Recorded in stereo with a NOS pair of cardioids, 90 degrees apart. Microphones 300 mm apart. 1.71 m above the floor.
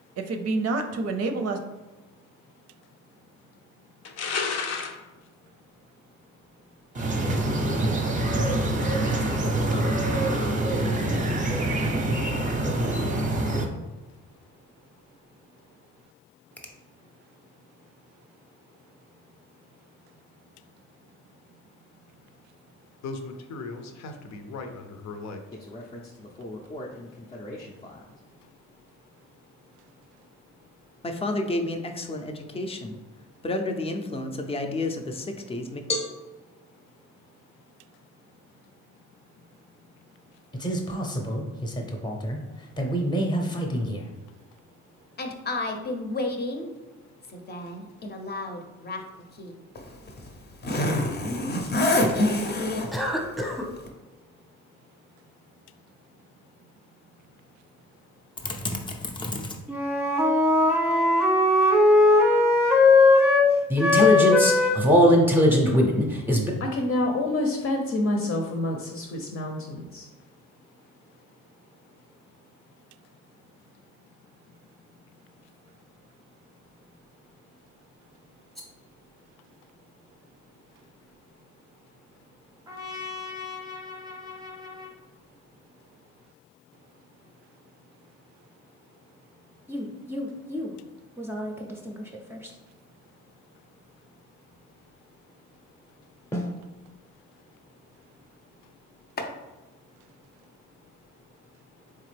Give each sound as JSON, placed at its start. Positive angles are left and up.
{"t": 0.2, "sound": "a woman speaking", "azimuth_deg": -55, "distance_m": 0.6}
{"t": 4.0, "sound": "crushing", "azimuth_deg": 55, "distance_m": 0.6}
{"t": 7.0, "sound": "a bird", "azimuth_deg": -25, "distance_m": 0.6}
{"t": 16.6, "sound": "a finger snap", "azimuth_deg": 5, "distance_m": 0.6}
{"t": 23.0, "sound": "a man speaking", "azimuth_deg": 65, "distance_m": 0.7}
{"t": 25.5, "sound": "a man speaking", "azimuth_deg": 20, "distance_m": 0.5}
{"t": 31.0, "sound": "a man speaking", "azimuth_deg": 20, "distance_m": 0.5}
{"t": 35.9, "sound": "a cowbell", "azimuth_deg": 20, "distance_m": 0.7}
{"t": 40.5, "sound": "a man speaking", "azimuth_deg": 15, "distance_m": 0.7}
{"t": 45.2, "sound": "a woman speaking", "azimuth_deg": 35, "distance_m": 0.7}
{"t": 49.8, "sound": "a zipper", "azimuth_deg": 35, "distance_m": 0.7}
{"t": 52.9, "sound": "a cough", "azimuth_deg": 0, "distance_m": 0.9}
{"t": 58.4, "sound": "typing on a keyboard", "azimuth_deg": 15, "distance_m": 0.5}
{"t": 59.7, "sound": "a flute", "azimuth_deg": 0, "distance_m": 1.0}
{"t": 63.7, "sound": "a man speaking", "azimuth_deg": -5, "distance_m": 0.7}
{"t": 66.6, "sound": "a woman speaking", "azimuth_deg": 55, "distance_m": 0.7}
{"t": 78.5, "sound": "a rattle", "azimuth_deg": 0, "distance_m": 1.0}
{"t": 82.7, "sound": "a trumpet", "azimuth_deg": -15, "distance_m": 0.7}
{"t": 89.7, "sound": "a woman speaking", "azimuth_deg": -10, "distance_m": 0.5}
{"t": 96.3, "sound": "a snare drum", "azimuth_deg": 10, "distance_m": 0.7}
{"t": 99.2, "sound": "chopping", "azimuth_deg": 35, "distance_m": 0.6}